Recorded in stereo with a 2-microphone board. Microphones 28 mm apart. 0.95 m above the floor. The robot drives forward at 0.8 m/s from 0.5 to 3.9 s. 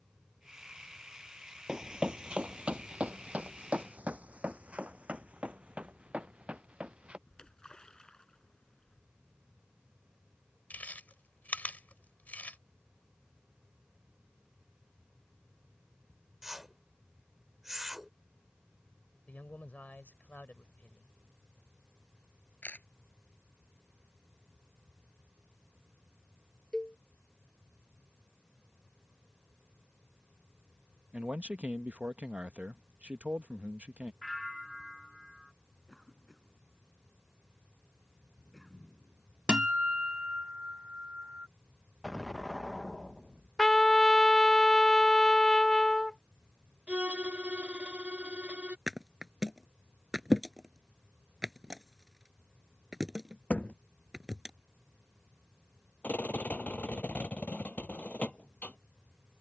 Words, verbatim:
The young woman's eyes clouded with pity. And when she came before King Arthur, she told from whom she came.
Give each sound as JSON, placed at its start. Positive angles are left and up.
{"t": 1.7, "sound": "running footsteps", "side_deg": -25}
{"t": 7.3, "sound": "a splash", "side_deg": 30}
{"t": 10.7, "sound": "chewing", "side_deg": 85}
{"t": 16.4, "sound": "a whoosh", "side_deg": -10}
{"t": 19.3, "sound": "a man speaking", "side_deg": 85}
{"t": 22.6, "sound": "a camera shutter", "side_deg": 80}
{"t": 26.7, "sound": "a cowbell", "side_deg": 30}
{"t": 31.1, "sound": "a man speaking", "side_deg": -60}
{"t": 34.2, "sound": "a bell", "side_deg": 0}
{"t": 35.9, "sound": "a cough", "side_deg": 10}
{"t": 39.5, "sound": "a guitar", "side_deg": -35}
{"t": 42.0, "sound": "an explosion", "side_deg": 10}
{"t": 43.6, "sound": "a trumpet", "side_deg": 15}
{"t": 46.9, "sound": "a violin", "side_deg": -65}
{"t": 48.9, "sound": "a thud", "side_deg": -20}
{"t": 53.5, "sound": "a thud", "side_deg": 55}
{"t": 56.0, "sound": "a rattle", "side_deg": 70}